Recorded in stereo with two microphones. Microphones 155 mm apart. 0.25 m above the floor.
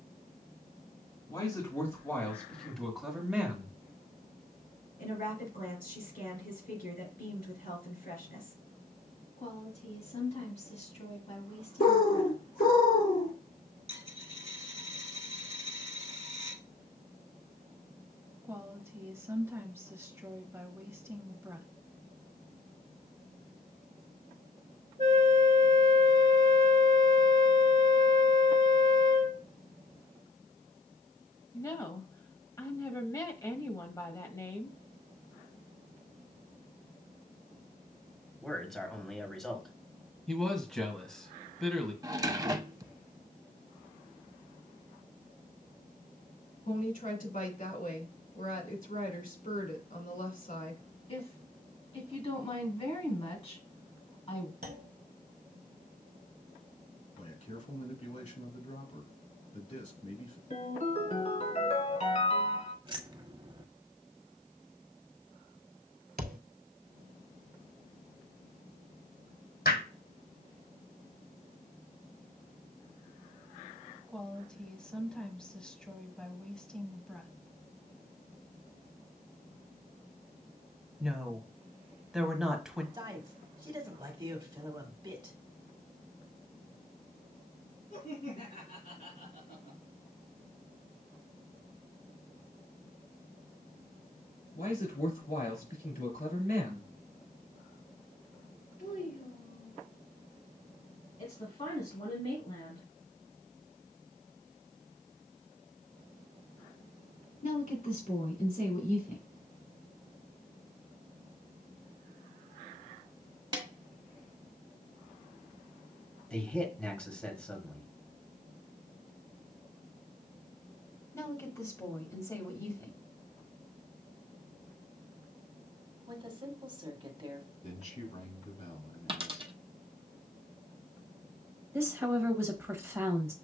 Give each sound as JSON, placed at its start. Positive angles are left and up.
{"t": 1.3, "sound": "a man speaking", "side_deg": 30, "distance_m": 1.6}
{"t": 5.0, "sound": "a woman speaking", "side_deg": 70, "distance_m": 3.5}
{"t": 9.4, "sound": "a woman speaking", "side_deg": 45, "distance_m": 1.9}
{"t": 11.8, "sound": "a bird", "side_deg": 75, "distance_m": 1.4}
{"t": 13.9, "sound": "a dropped coin", "side_deg": -40, "distance_m": 0.8}
{"t": 18.4, "sound": "a woman speaking", "side_deg": -20, "distance_m": 0.9}
{"t": 25.0, "sound": "a flute", "side_deg": -55, "distance_m": 1.1}
{"t": 31.5, "sound": "a woman speaking", "side_deg": 20, "distance_m": 1.0}
{"t": 38.4, "sound": "a man speaking", "side_deg": 0, "distance_m": 1.2}
{"t": 40.3, "sound": "a man speaking", "side_deg": 5, "distance_m": 1.4}
{"t": 42.0, "sound": "a drawer", "side_deg": -25, "distance_m": 0.5}
{"t": 46.6, "sound": "a woman speaking", "side_deg": 60, "distance_m": 2.0}
{"t": 51.1, "sound": "a woman speaking", "side_deg": 40, "distance_m": 2.0}
{"t": 54.6, "sound": "a clunk", "side_deg": -75, "distance_m": 0.7}
{"t": 57.2, "sound": "a man speaking", "side_deg": 50, "distance_m": 2.0}
{"t": 60.5, "sound": "a ringtone", "side_deg": 50, "distance_m": 1.5}
{"t": 62.9, "sound": "keys jangling", "side_deg": -30, "distance_m": 0.7}
{"t": 66.2, "sound": "a thud", "side_deg": -75, "distance_m": 0.8}
{"t": 69.7, "sound": "hammering", "side_deg": 80, "distance_m": 3.0}
{"t": 74.1, "sound": "a woman speaking", "side_deg": 5, "distance_m": 1.2}
{"t": 81.0, "sound": "a woman speaking", "side_deg": -5, "distance_m": 1.2}
{"t": 82.9, "sound": "a man speaking", "side_deg": -30, "distance_m": 1.7}
{"t": 87.9, "sound": "laughter", "side_deg": 55, "distance_m": 3.0}
{"t": 94.5, "sound": "a man speaking", "side_deg": 70, "distance_m": 3.0}
{"t": 98.8, "sound": "a child speaking", "side_deg": 70, "distance_m": 3.5}
{"t": 101.2, "sound": "a woman speaking", "side_deg": 45, "distance_m": 2.5}
{"t": 107.4, "sound": "a woman speaking", "side_deg": 60, "distance_m": 2.5}
{"t": 113.5, "sound": "a snare drum", "side_deg": -30, "distance_m": 1.5}
{"t": 116.3, "sound": "a man speaking", "side_deg": 10, "distance_m": 1.2}
{"t": 121.1, "sound": "a woman speaking", "side_deg": 20, "distance_m": 1.5}
{"t": 126.1, "sound": "a woman speaking", "side_deg": -30, "distance_m": 1.4}
{"t": 127.6, "sound": "a man speaking", "side_deg": 50, "distance_m": 2.0}
{"t": 129.1, "sound": "a dropped coin", "side_deg": -35, "distance_m": 0.8}
{"t": 131.7, "sound": "a woman speaking", "side_deg": -15, "distance_m": 0.9}